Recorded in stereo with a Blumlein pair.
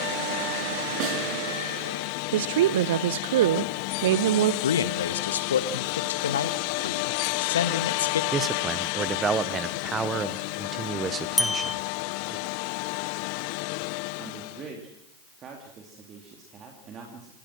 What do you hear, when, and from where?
1.0 s a snare drum: 40° right, 6 m
2.3 s a woman speaking: 55° right, 0.8 m
4.6 s a man speaking: 65° left, 1.3 m
8.3 s a man speaking: 20° right, 1.3 m
11.4 s a bell: 5° left, 0.6 m
14.2 s a man speaking: 25° right, 3 m